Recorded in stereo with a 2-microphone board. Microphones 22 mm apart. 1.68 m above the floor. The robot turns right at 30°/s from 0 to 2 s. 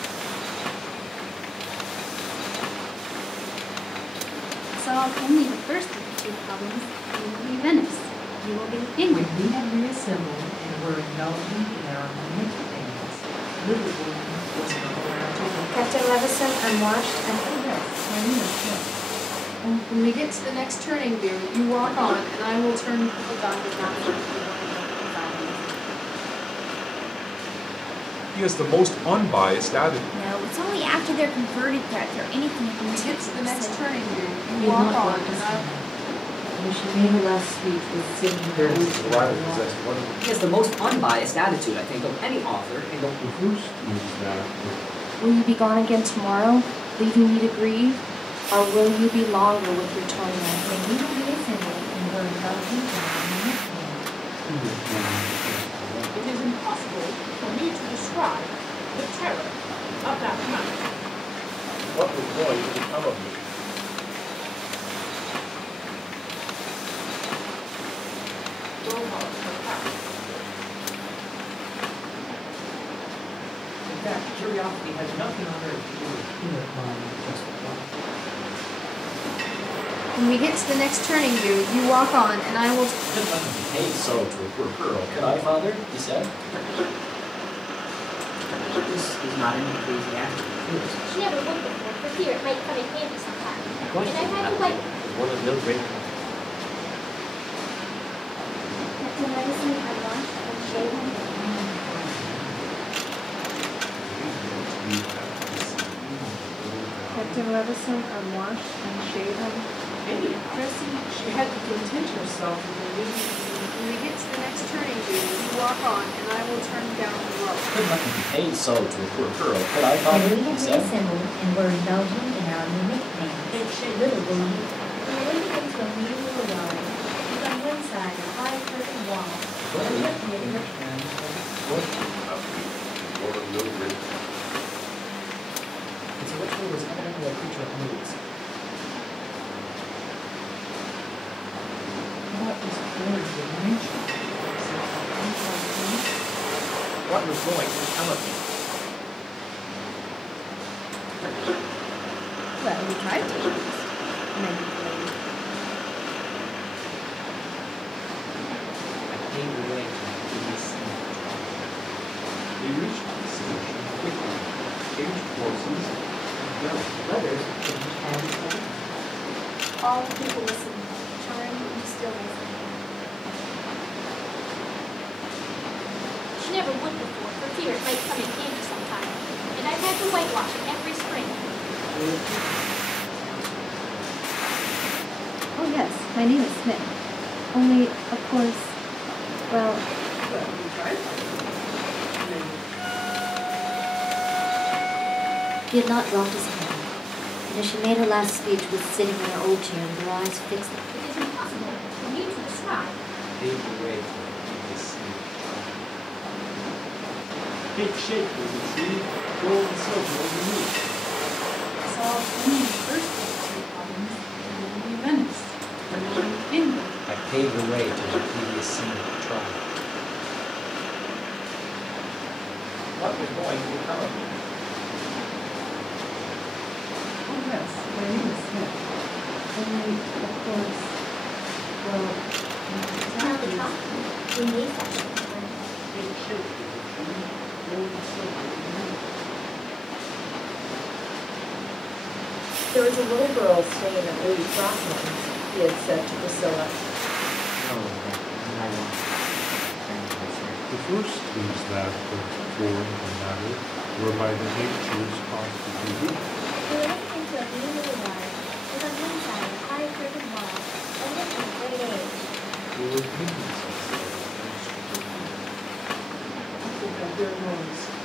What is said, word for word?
Solve only the first of the two problems, and you will be Venice. You will be England. When we have reassembled and were indulging in our romantic days, little woman was Captain Levison, I'm washed and yes, my name is Kim. When we get to the next turning gear, you walk on, and I will turn the doctor down. He has the most unbiased attitude. No, it's only after they're converted that they're anything that can get to the next turning gear. You walk on, and I will. She made her last speech with sitting there. He has the most unbiased attitude, I think, of any author. And the first is that. Will you be gone again tomorrow, leaving me to grieve? Or will you be longer with your torment? When you will be assembled and were indulging It is impossible for me to describe the terror of that night. What was going to become of me? Go on, perhaps. In fact, curiosity has nothing on earth to do with human mind, just one. When we get to the next turning gear, you walk on, and I will... Hey, so to a poor girl. Could I, Father? He said. This is not an ecclesiastic. She never looked before, for fear it might come in handy sometime. And I had to, like... One of no great... Captain Levison, I launched and shaved him. Captain Levison, unwashed, unshaven. And Cressy, she had to content herself with the lead. When we get to the next turning gear, you walk on, and I will turn down the road. Could not be paid so to a poor girl, could I, Father? And we have reassembled and were indulging in our new nickname. It should little believe. When the windows when we were alone, was on one side a high curtain wall. What is it? What? What a little bit. Its ritual was evidently a creature of moods. What is towards the dimension? What was going to become of me? Well, we tried to. Maybe played. I came away from this scene. They reached the station quickly, changed horses, and built letters changed hands and all the people listened. She never would before, for fear it might come in handy sometime. And I've had to whitewash it every spring. Oh yes, my name is Smith. Only, of course, well... Well, we tried. He had not dropped his hand, and as she made her last speech was sitting in her old chair with her eyes fixed on it is impossible for me to describe. Pave the way for this Big shape was the tree, gold and silver was the moon. I saw only the first of the two problems, and then Venice, and then England. I paved the way to the previous scene of the trial. What was going to become of me? Oh yes, my name is Smith. Only, of course, well, now the top, we made that big shape was the tree, gold and silver was the moon. There was a little girl staying at Lady Throckmorton's, he had said to Priscilla. Oh, I want the first is that the form and matter whereby the natures constituted. They were looking into a blue little water, with on one side a high curved wall, and this was great age. They were paintings of themselves. I think I hear a noise.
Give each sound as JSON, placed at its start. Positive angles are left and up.
{"t": 4.8, "sound": "a woman speaking", "side_deg": 40, "distance_m": 0.7}
{"t": 9.1, "sound": "a woman speaking", "side_deg": -5, "distance_m": 1.6}
{"t": 15.7, "sound": "a woman speaking", "side_deg": 15, "distance_m": 0.8}
{"t": 17.4, "sound": "a woman speaking", "side_deg": 55, "distance_m": 3.0}
{"t": 19.9, "sound": "a woman speaking", "side_deg": 15, "distance_m": 1.0}
{"t": 23.2, "sound": "a woman speaking", "side_deg": -55, "distance_m": 0.8}
{"t": 28.4, "sound": "a man speaking", "side_deg": 40, "distance_m": 0.6}
{"t": 30.1, "sound": "a woman speaking", "side_deg": -5, "distance_m": 0.6}
{"t": 32.8, "sound": "a woman speaking", "side_deg": 5, "distance_m": 1.4}
{"t": 34.6, "sound": "a woman speaking", "side_deg": 50, "distance_m": 3.0}
{"t": 38.6, "sound": "a man speaking", "side_deg": 80, "distance_m": 0.5}
{"t": 40.2, "sound": "a man speaking", "side_deg": 55, "distance_m": 1.2}
{"t": 43.2, "sound": "a man speaking", "side_deg": 55, "distance_m": 3.0}
{"t": 45.2, "sound": "a woman speaking", "side_deg": -35, "distance_m": 0.5}
{"t": 50.6, "sound": "a woman speaking", "side_deg": 70, "distance_m": 1.9}
{"t": 54.5, "sound": "a man speaking", "side_deg": 50, "distance_m": 1.7}
{"t": 56.1, "sound": "a woman speaking", "side_deg": -40, "distance_m": 0.6}
{"t": 61.9, "sound": "a man speaking", "side_deg": 45, "distance_m": 2.5}
{"t": 68.8, "sound": "a woman speaking", "side_deg": 55, "distance_m": 1.1}
{"t": 73.9, "sound": "a man speaking", "side_deg": 75, "distance_m": 2.0}
{"t": 76.4, "sound": "a man speaking", "side_deg": 40, "distance_m": 1.0}
{"t": 80.2, "sound": "a woman speaking", "side_deg": -20, "distance_m": 0.6}
{"t": 83.0, "sound": "a man speaking", "side_deg": 0, "distance_m": 1.9}
{"t": 88.9, "sound": "a man speaking", "side_deg": 15, "distance_m": 2.0}
{"t": 91.0, "sound": "a woman speaking", "side_deg": 40, "distance_m": 0.8}
{"t": 93.8, "sound": "a man speaking", "side_deg": 35, "distance_m": 0.9}
{"t": 99.0, "sound": "a woman speaking", "side_deg": 25, "distance_m": 3.0}
{"t": 101.3, "sound": "a man speaking", "side_deg": 25, "distance_m": 2.5}
{"t": 107.1, "sound": "a woman speaking", "side_deg": -65, "distance_m": 0.5}
{"t": 110.1, "sound": "a woman speaking", "side_deg": 30, "distance_m": 3.0}
{"t": 113.8, "sound": "a woman speaking", "side_deg": -55, "distance_m": 0.7}
{"t": 117.6, "sound": "a man speaking", "side_deg": -15, "distance_m": 0.9}
{"t": 120.1, "sound": "a woman speaking", "side_deg": 40, "distance_m": 1.3}
{"t": 123.5, "sound": "a man speaking", "side_deg": 35, "distance_m": 2.0}
{"t": 125.0, "sound": "a woman speaking", "side_deg": 15, "distance_m": 1.2}
{"t": 129.6, "sound": "a man speaking", "side_deg": 55, "distance_m": 1.8}
{"t": 131.5, "sound": "a man speaking", "side_deg": 30, "distance_m": 2.5}
{"t": 136.2, "sound": "a man speaking", "side_deg": -60, "distance_m": 1.1}
{"t": 142.3, "sound": "a woman speaking", "side_deg": 70, "distance_m": 1.7}
{"t": 147.1, "sound": "a man speaking", "side_deg": 70, "distance_m": 0.8}
{"t": 152.6, "sound": "a woman speaking", "side_deg": -5, "distance_m": 0.6}
{"t": 159.1, "sound": "a man speaking", "side_deg": 50, "distance_m": 2.0}
{"t": 162.6, "sound": "a man speaking", "side_deg": 35, "distance_m": 3.0}
{"t": 167.0, "sound": "a man speaking", "side_deg": 75, "distance_m": 2.5}
{"t": 169.8, "sound": "a woman speaking", "side_deg": 30, "distance_m": 3.0}
{"t": 176.4, "sound": "a woman speaking", "side_deg": 0, "distance_m": 1.1}
{"t": 181.9, "sound": "a man speaking", "side_deg": 75, "distance_m": 2.5}
{"t": 185.6, "sound": "a woman speaking", "side_deg": -40, "distance_m": 0.6}
{"t": 190.3, "sound": "a woman speaking", "side_deg": 25, "distance_m": 1.9}
{"t": 192.8, "sound": "a flute", "side_deg": 0, "distance_m": 0.7}
{"t": 195.7, "sound": "a woman speaking", "side_deg": -20, "distance_m": 0.7}
{"t": 200.9, "sound": "a woman speaking", "side_deg": 90, "distance_m": 2.5}
{"t": 203.2, "sound": "a man speaking", "side_deg": 0, "distance_m": 1.9}
{"t": 207.7, "sound": "a man speaking", "side_deg": 20, "distance_m": 1.7}
{"t": 211.9, "sound": "a woman speaking", "side_deg": -30, "distance_m": 1.2}
{"t": 217.1, "sound": "a man speaking", "side_deg": 10, "distance_m": 1.3}
{"t": 223.0, "sound": "a man speaking", "side_deg": -50, "distance_m": 1.4}
{"t": 227.3, "sound": "a woman speaking", "side_deg": 15, "distance_m": 0.8}
{"t": 233.2, "sound": "a woman speaking", "side_deg": 50, "distance_m": 1.7}
{"t": 235.9, "sound": "a man speaking", "side_deg": 85, "distance_m": 2.0}
{"t": 242.7, "sound": "a woman speaking", "side_deg": -80, "distance_m": 0.7}
{"t": 247.6, "sound": "a man speaking", "side_deg": 60, "distance_m": 1.4}
{"t": 250.7, "sound": "a man speaking", "side_deg": -40, "distance_m": 0.7}
{"t": 256.7, "sound": "a woman speaking", "side_deg": 55, "distance_m": 1.1}
{"t": 262.8, "sound": "a man speaking", "side_deg": 50, "distance_m": 0.6}
{"t": 266.6, "sound": "a woman speaking", "side_deg": 85, "distance_m": 1.9}